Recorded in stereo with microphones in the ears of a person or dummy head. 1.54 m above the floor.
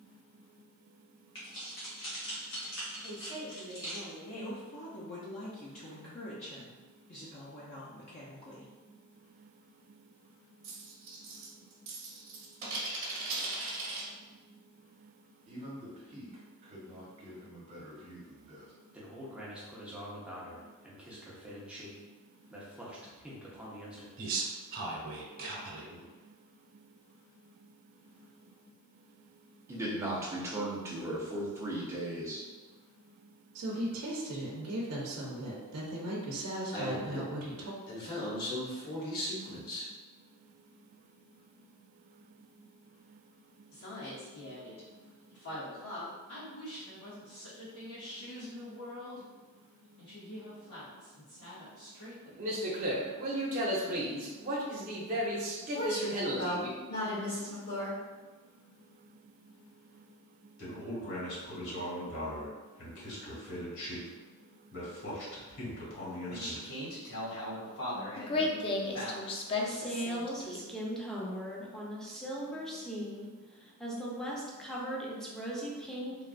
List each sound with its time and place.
1.4 s keys jangling: 25° left (ahead or behind), 0.9 m; by 4.0 s 70° left (ahead or behind), 1.9 m
3.0 s a woman speaking: 60° left (ahead or behind), 1.9 m
4.3 s a woman speaking: 40° left (ahead or behind), 0.6 m
10.6 s a dropped coin: 45° right (ahead or behind), 1.1 m
15.5 s a man speaking: 35° right (ahead or behind), 1.1 m
18.9 s a man speaking: 10° right (ahead or behind), 0.7 m
24.2 s a man speaking: 45° right (ahead or behind), 1.1 m
29.7 s a man speaking: 15° right (ahead or behind), 0.6 m
33.5 s a woman speaking: 85° right, 0.7 m
36.7 s a man speaking: 55° left (ahead or behind), 1.2 m
43.7 s a woman speaking: 65° left (ahead or behind), 1.6 m
46.3 s a woman speaking: 60° left (ahead or behind), 1.1 m
52.3 s a man speaking: 40° right (ahead or behind), 0.9 m
55.8 s a woman speaking: 65° left (ahead or behind), 1.8 m
60.6 s a man speaking: 60° left (ahead or behind), 1.9 m
66.3 s a man speaking: 75° left (ahead or behind), 1.9 m
68.2 s a woman speaking: 30° left (ahead or behind), 0.6 m
69.6 s a woman speaking: 5° left (ahead or behind), 0.6 m